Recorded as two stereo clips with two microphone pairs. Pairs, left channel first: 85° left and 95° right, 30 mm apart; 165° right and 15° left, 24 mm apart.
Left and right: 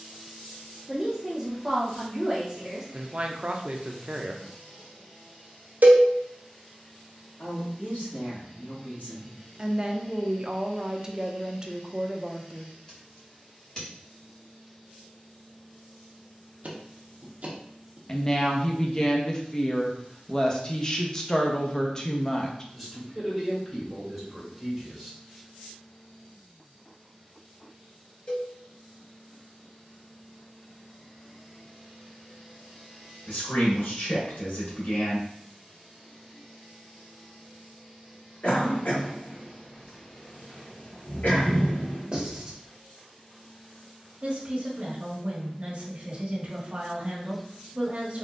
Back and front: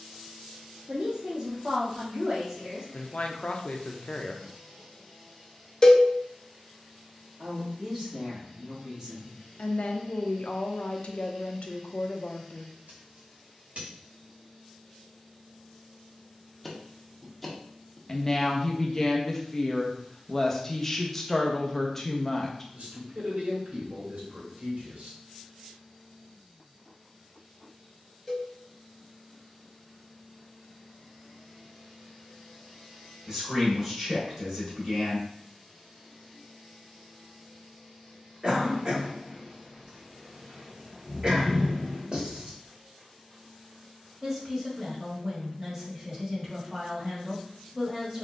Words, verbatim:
When these things would fall upon Rue's ears, When flying crossways through the carrier. Oh, is there no reason? And then will we all ride together unto the court of Arthur. And now he began to fear lest he should startle her too much. The stupidity of people is prodigious. The screen was checked as it began. This piece of metal, when nicely fitted into a file handle, will answer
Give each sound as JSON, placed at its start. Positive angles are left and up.
{"t": 0.9, "sound": "a woman speaking", "azimuth_deg": -10, "distance_m": 0.6}
{"t": 2.9, "sound": "a man speaking", "azimuth_deg": -140, "distance_m": 0.6}
{"t": 5.8, "sound": "a cowbell", "azimuth_deg": -110, "distance_m": 0.6}
{"t": 7.4, "sound": "a woman speaking", "azimuth_deg": 95, "distance_m": 1.9}
{"t": 9.6, "sound": "a woman speaking", "azimuth_deg": -155, "distance_m": 0.6}
{"t": 12.9, "sound": "scissors", "azimuth_deg": 25, "distance_m": 2.0}
{"t": 16.6, "sound": "ticking", "azimuth_deg": -75, "distance_m": 0.9}
{"t": 18.1, "sound": "a woman speaking", "azimuth_deg": 125, "distance_m": 0.7}
{"t": 22.7, "sound": "a man speaking", "azimuth_deg": 0, "distance_m": 2.5}
{"t": 28.3, "sound": "a cowbell", "azimuth_deg": 95, "distance_m": 1.7}
{"t": 33.3, "sound": "a man speaking", "azimuth_deg": 85, "distance_m": 2.5}
{"t": 38.4, "sound": "a cough", "azimuth_deg": 65, "distance_m": 1.9}
{"t": 42.1, "sound": "writing", "azimuth_deg": -30, "distance_m": 1.6}
{"t": 44.2, "sound": "a woman speaking", "azimuth_deg": -50, "distance_m": 1.5}